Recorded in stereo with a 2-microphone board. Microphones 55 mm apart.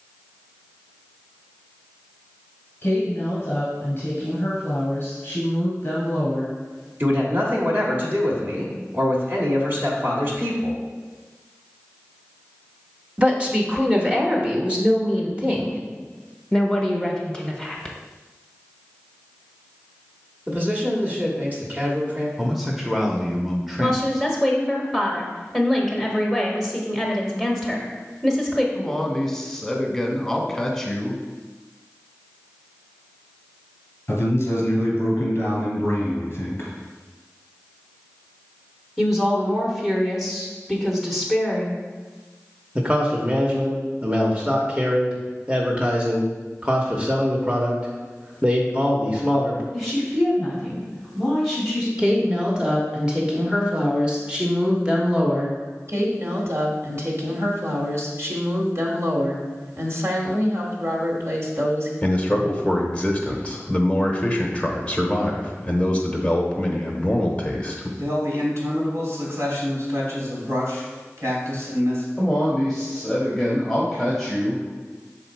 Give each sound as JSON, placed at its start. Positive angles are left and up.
{"t": 2.8, "sound": "a woman speaking", "side_deg": 50, "distance_m": 2.0}
{"t": 7.0, "sound": "a man speaking", "side_deg": -40, "distance_m": 1.1}
{"t": 13.2, "sound": "a woman speaking", "side_deg": -20, "distance_m": 1.0}
{"t": 16.5, "sound": "a woman speaking", "side_deg": 15, "distance_m": 0.9}
{"t": 20.5, "sound": "a man speaking", "side_deg": -30, "distance_m": 1.4}
{"t": 22.4, "sound": "a man speaking", "side_deg": 0, "distance_m": 0.8}
{"t": 23.8, "sound": "a woman speaking", "side_deg": -5, "distance_m": 1.0}
{"t": 28.8, "sound": "a man speaking", "side_deg": 5, "distance_m": 1.0}
{"t": 34.1, "sound": "a man speaking", "side_deg": 50, "distance_m": 2.5}
{"t": 39.0, "sound": "a woman speaking", "side_deg": 0, "distance_m": 1.2}
{"t": 42.8, "sound": "a man speaking", "side_deg": -20, "distance_m": 0.9}
{"t": 49.7, "sound": "a woman speaking", "side_deg": 5, "distance_m": 2.5}
{"t": 52.0, "sound": "a woman speaking", "side_deg": -15, "distance_m": 1.1}
{"t": 55.9, "sound": "a woman speaking", "side_deg": -55, "distance_m": 1.4}
{"t": 62.0, "sound": "a man speaking", "side_deg": 20, "distance_m": 0.8}
{"t": 68.0, "sound": "a man speaking", "side_deg": -55, "distance_m": 2.5}
{"t": 72.2, "sound": "a man speaking", "side_deg": 10, "distance_m": 1.2}